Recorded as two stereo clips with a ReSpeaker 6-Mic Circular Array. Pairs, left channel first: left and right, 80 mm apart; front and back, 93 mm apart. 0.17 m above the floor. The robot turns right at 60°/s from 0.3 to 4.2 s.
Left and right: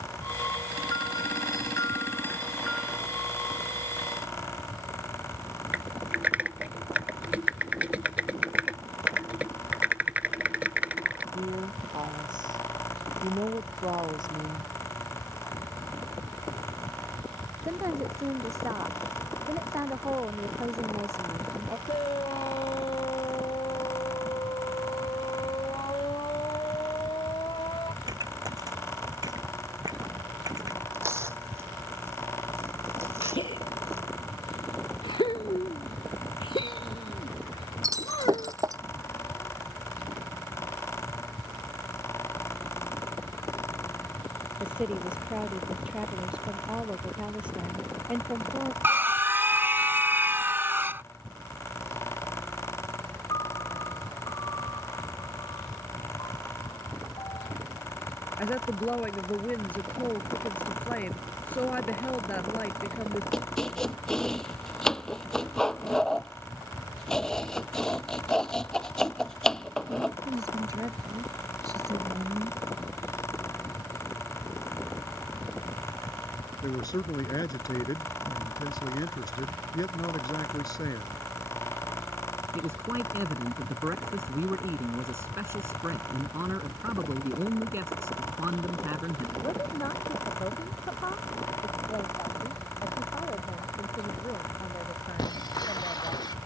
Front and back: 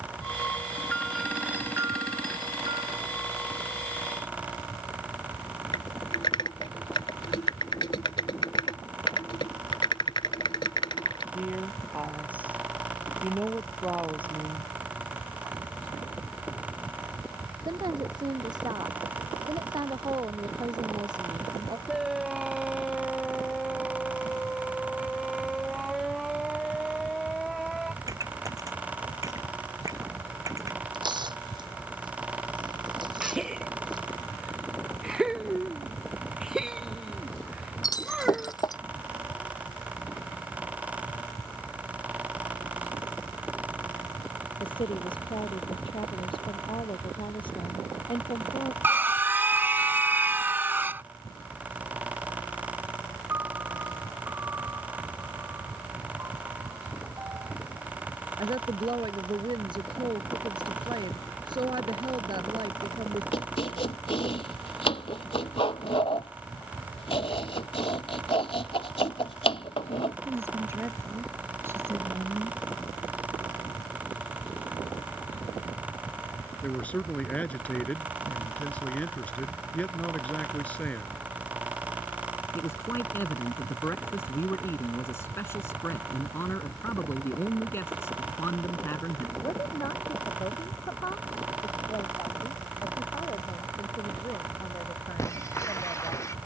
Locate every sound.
0.9 s a doorbell: 70° left; by 3.0 s 160° right
5.7 s typing on a keyboard: 20° right
11.3 s a woman speaking: 110° right
17.6 s a woman speaking: 140° right
21.9 s a shout: 90° left
28.0 s a pop: 130° right
30.9 s tearing paper: 145° right
33.2 s a gasp: 95° left
37.8 s breaking glass: 45° right
44.6 s a woman speaking: 15° right
48.8 s a scream: 130° right
53.3 s a piano: 120° left
58.4 s a woman speaking: 160° left
63.3 s chopping: 10° left
70.2 s a woman speaking: 120° right
76.6 s a man speaking: 70° left
82.5 s a man speaking: 50° right
89.4 s a woman speaking: 45° left
95.2 s breaking glass: 60° left